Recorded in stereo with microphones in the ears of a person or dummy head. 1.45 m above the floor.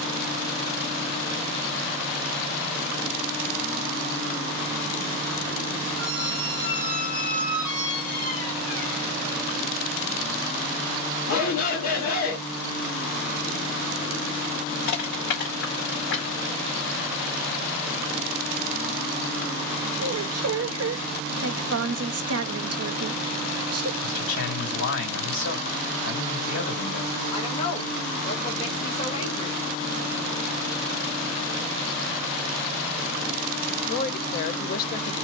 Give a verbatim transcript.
Fonzie staggering to her feet. Mister Channing was lying. I'm so... I didn't think the other would go. I don't know. That's what makes me so angry. Rory declared he wished there could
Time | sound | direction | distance
6.0 | a squeak | 25° left (ahead or behind) | 2 m
11.3 | a shout | 50° left (ahead or behind) | 1.4 m
14.9 | crushing | 65° left (ahead or behind) | 1.9 m
20.0 | a woman speaking | 75° right (ahead or behind) | 0.8 m
24.0 | a man speaking | 85° left | 2 m
27.3 | a woman speaking | 25° left (ahead or behind) | 1.9 m
33.9 | a woman speaking | 55° left (ahead or behind) | 0.6 m